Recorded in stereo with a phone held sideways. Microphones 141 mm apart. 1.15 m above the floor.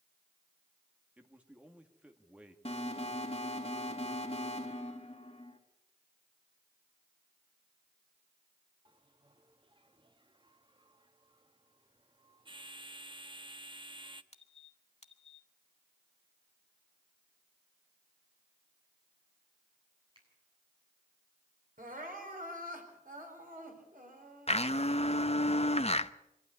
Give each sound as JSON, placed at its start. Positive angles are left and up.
{"t": 1.2, "sound": "a man speaking", "side_deg": -10, "distance_m": 2.0}
{"t": 2.6, "sound": "an alarm", "side_deg": 45, "distance_m": 2.5}
{"t": 8.8, "sound": "a bell", "side_deg": -35, "distance_m": 0.8}
{"t": 14.3, "sound": "a squeak", "side_deg": 50, "distance_m": 1.2}
{"t": 20.1, "sound": "a finger snap", "side_deg": -40, "distance_m": 8.5}
{"t": 21.8, "sound": "crying", "side_deg": -85, "distance_m": 4.0}
{"t": 24.5, "sound": "a blender", "side_deg": 50, "distance_m": 0.7}